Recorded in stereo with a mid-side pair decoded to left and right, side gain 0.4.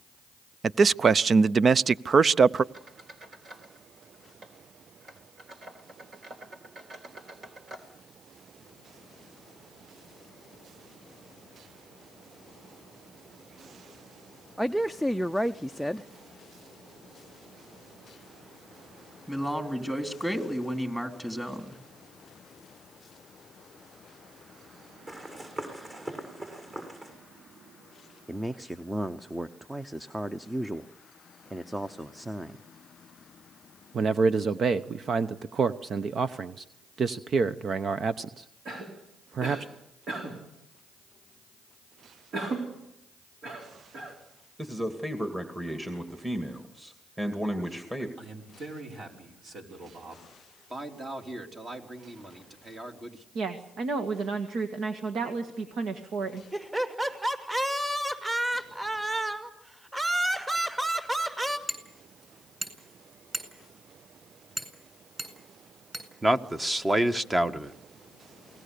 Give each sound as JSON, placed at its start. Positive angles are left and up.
{"t": 0.6, "sound": "a man speaking", "azimuth_deg": -45, "distance_m": 0.6}
{"t": 2.7, "sound": "a squeak", "azimuth_deg": -50, "distance_m": 4.0}
{"t": 14.6, "sound": "a man speaking", "azimuth_deg": 0, "distance_m": 0.5}
{"t": 19.3, "sound": "a man speaking", "azimuth_deg": -5, "distance_m": 3.5}
{"t": 25.1, "sound": "running footsteps", "azimuth_deg": -30, "distance_m": 7.0}
{"t": 28.3, "sound": "a man speaking", "azimuth_deg": -15, "distance_m": 0.9}
{"t": 33.9, "sound": "a man speaking", "azimuth_deg": -50, "distance_m": 0.8}
{"t": 38.6, "sound": "a cough", "azimuth_deg": -65, "distance_m": 4.5}
{"t": 44.6, "sound": "a man speaking", "azimuth_deg": -10, "distance_m": 2.5}
{"t": 48.2, "sound": "a man speaking", "azimuth_deg": -55, "distance_m": 5.5}
{"t": 50.7, "sound": "a man speaking", "azimuth_deg": -35, "distance_m": 3.0}
{"t": 53.4, "sound": "a woman speaking", "azimuth_deg": -70, "distance_m": 1.9}
{"t": 56.5, "sound": "laughter", "azimuth_deg": -30, "distance_m": 6.0}
{"t": 61.7, "sound": "hammering", "azimuth_deg": -15, "distance_m": 8.0}
{"t": 66.2, "sound": "a man speaking", "azimuth_deg": -20, "distance_m": 1.3}